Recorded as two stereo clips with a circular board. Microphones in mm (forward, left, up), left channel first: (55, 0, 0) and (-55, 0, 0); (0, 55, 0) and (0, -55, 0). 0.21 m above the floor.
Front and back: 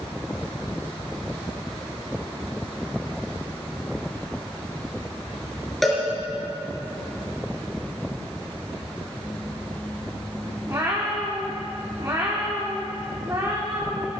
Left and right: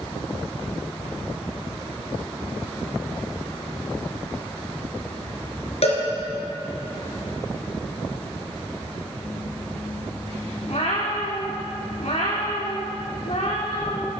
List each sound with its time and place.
5.8 s a cowbell: 90° left, 4 m
10.7 s a cat meowing: 120° left, 4 m